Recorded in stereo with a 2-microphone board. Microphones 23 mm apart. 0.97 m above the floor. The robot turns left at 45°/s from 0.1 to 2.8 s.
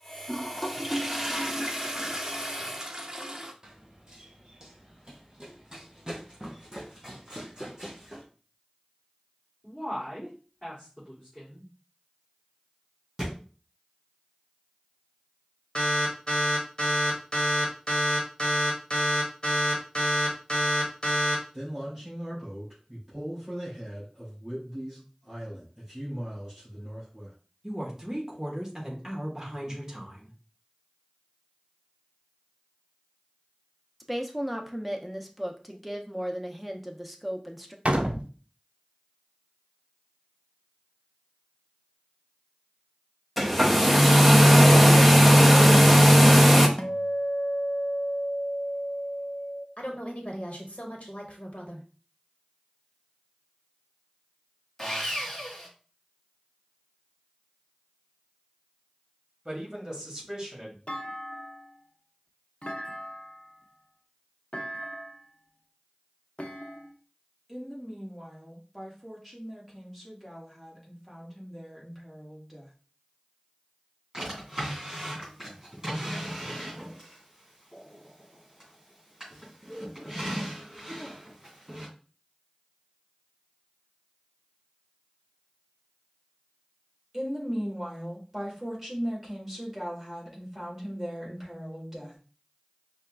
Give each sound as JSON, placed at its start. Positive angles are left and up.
{"t": 0.3, "sound": "a toilet flushing", "side_deg": 10, "distance_m": 0.6}
{"t": 3.6, "sound": "running footsteps", "side_deg": -25, "distance_m": 1.2}
{"t": 9.6, "sound": "a woman speaking", "side_deg": -5, "distance_m": 2.0}
{"t": 13.2, "sound": "a thud", "side_deg": -25, "distance_m": 3.0}
{"t": 15.8, "sound": "an alarm", "side_deg": 35, "distance_m": 1.5}
{"t": 21.5, "sound": "a man speaking", "side_deg": -20, "distance_m": 3.5}
{"t": 27.6, "sound": "a woman speaking", "side_deg": -20, "distance_m": 1.4}
{"t": 34.0, "sound": "a woman speaking", "side_deg": -5, "distance_m": 0.6}
{"t": 37.9, "sound": "a door slam", "side_deg": -60, "distance_m": 0.6}
{"t": 43.4, "sound": "a hair dryer", "side_deg": 0, "distance_m": 0.6}
{"t": 46.8, "sound": "a guitar", "side_deg": 35, "distance_m": 0.7}
{"t": 49.8, "sound": "a woman speaking", "side_deg": 65, "distance_m": 1.2}
{"t": 54.8, "sound": "sawing", "side_deg": 15, "distance_m": 1.1}
{"t": 59.5, "sound": "a man speaking", "side_deg": -25, "distance_m": 1.9}
{"t": 60.9, "sound": "a clunk", "side_deg": 50, "distance_m": 0.7}
{"t": 67.5, "sound": "a woman speaking", "side_deg": 0, "distance_m": 1.6}
{"t": 74.1, "sound": "a drawer", "side_deg": -25, "distance_m": 3.0}
{"t": 80.9, "sound": "a giggle", "side_deg": 5, "distance_m": 1.5}
{"t": 87.1, "sound": "a woman speaking", "side_deg": -15, "distance_m": 2.0}